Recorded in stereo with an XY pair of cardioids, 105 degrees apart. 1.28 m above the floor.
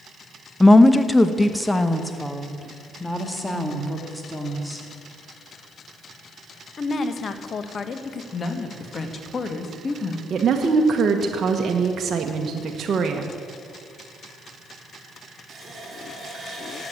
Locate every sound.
0.6 s a woman speaking: 15° left, 0.7 m; by 4.8 s 10° left, 3 m
6.8 s a woman speaking: 45° left, 1.4 m
8.3 s a woman speaking: 35° left, 1.9 m
10.3 s a woman speaking: 50° right, 1.5 m
15.5 s a running tap: 20° right, 7.5 m